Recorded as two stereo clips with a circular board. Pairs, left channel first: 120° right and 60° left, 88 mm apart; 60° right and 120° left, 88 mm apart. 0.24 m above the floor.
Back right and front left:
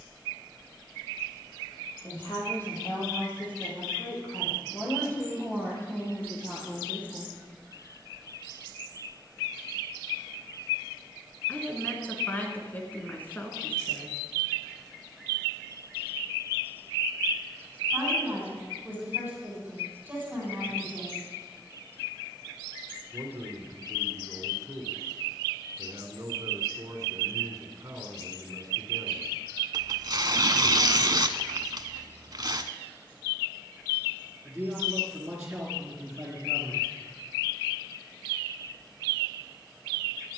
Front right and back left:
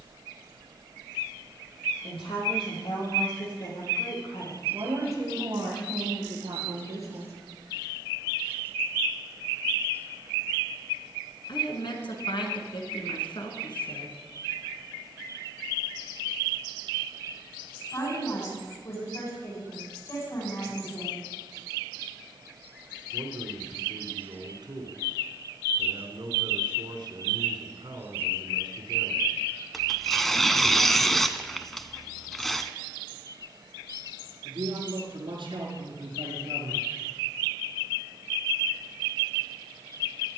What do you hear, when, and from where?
2.0 s a woman speaking: 60° right, 7.5 m
4.7 s a woman speaking: 170° left, 6 m
11.5 s a woman speaking: 50° right, 2.5 m
17.9 s a woman speaking: 10° right, 8 m
23.1 s a man speaking: 105° left, 2.5 m
29.7 s tearing paper: 25° left, 0.7 m
34.5 s a man speaking: 140° left, 3.5 m